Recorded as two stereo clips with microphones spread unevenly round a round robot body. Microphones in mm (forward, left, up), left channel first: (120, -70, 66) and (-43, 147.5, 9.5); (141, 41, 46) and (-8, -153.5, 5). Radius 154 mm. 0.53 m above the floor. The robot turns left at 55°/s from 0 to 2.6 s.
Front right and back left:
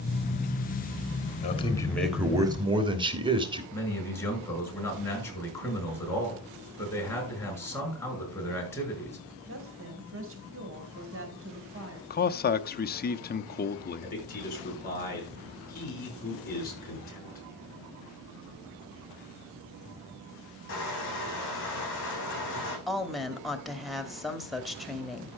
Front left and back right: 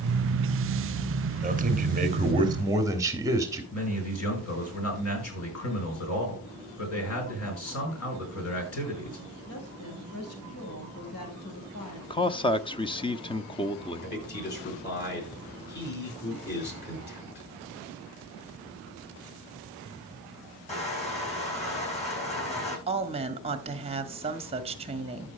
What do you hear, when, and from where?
1.4 s a man speaking: 120° right, 1.5 m; by 3.6 s 175° left, 1.5 m
3.7 s a man speaking: 30° left, 6 m
9.5 s a woman speaking: 95° left, 3.5 m
12.1 s a man speaking: 15° right, 0.7 m
14.0 s a man speaking: 5° left, 8 m
20.7 s crushing: 10° right, 7.5 m
22.9 s a woman speaking: 160° right, 1.1 m